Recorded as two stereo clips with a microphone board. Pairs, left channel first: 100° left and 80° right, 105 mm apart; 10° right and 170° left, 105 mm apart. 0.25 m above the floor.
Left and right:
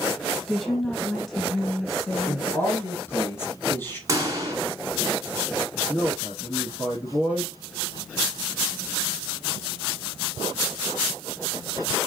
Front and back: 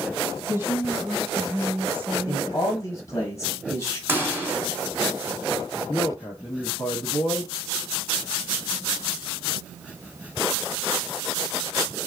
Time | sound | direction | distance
0.5 | a woman speaking | 175° right | 1.2 m
2.3 | a man speaking | 40° left | 1.4 m
4.1 | a pop | 120° right | 2.0 m
5.9 | a man speaking | 50° left | 2 m